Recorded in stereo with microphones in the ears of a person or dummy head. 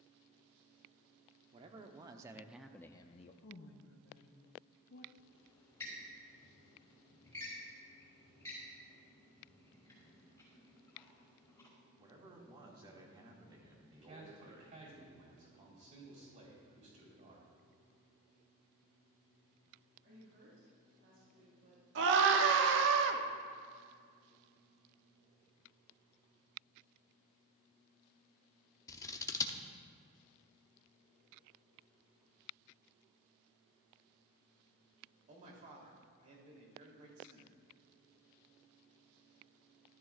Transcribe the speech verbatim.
Whatever it was that had happened to him, and he goes, oh my God, what? Whatever it was that had happened to him, the Kaz put a casual glance upon the single slave who stood guard. Are you hurt? asked Fleetfoot. Ah! Oh, my father, I have been a very great sinner.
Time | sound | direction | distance
1.5 | a man speaking | 35° right (ahead or behind) | 1.0 m
3.4 | a woman speaking | 55° left (ahead or behind) | 1.0 m
5.2 | a squeak | 10° left (ahead or behind) | 4.5 m
12.0 | a man speaking | 25° right (ahead or behind) | 2 m
13.9 | a man speaking | 45° right (ahead or behind) | 4 m
20.0 | a woman speaking | 80° right | 4.5 m
21.9 | a scream | 75° right (ahead or behind) | 1.4 m
28.9 | scissors | 15° left (ahead or behind) | 0.9 m
35.3 | a man speaking | 45° right (ahead or behind) | 3 m